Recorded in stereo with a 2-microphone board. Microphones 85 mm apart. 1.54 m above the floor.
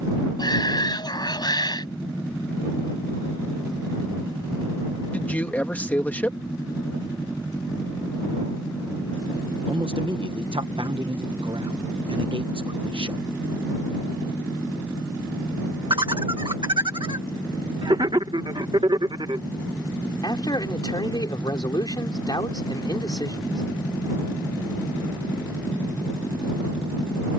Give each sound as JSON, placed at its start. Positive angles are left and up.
{"t": 0.4, "sound": "a shout", "side_deg": 55}
{"t": 5.1, "sound": "a man speaking", "side_deg": 20}
{"t": 9.7, "sound": "a man speaking", "side_deg": -85}
{"t": 15.9, "sound": "laughter", "side_deg": -75}
{"t": 20.2, "sound": "a man speaking", "side_deg": 55}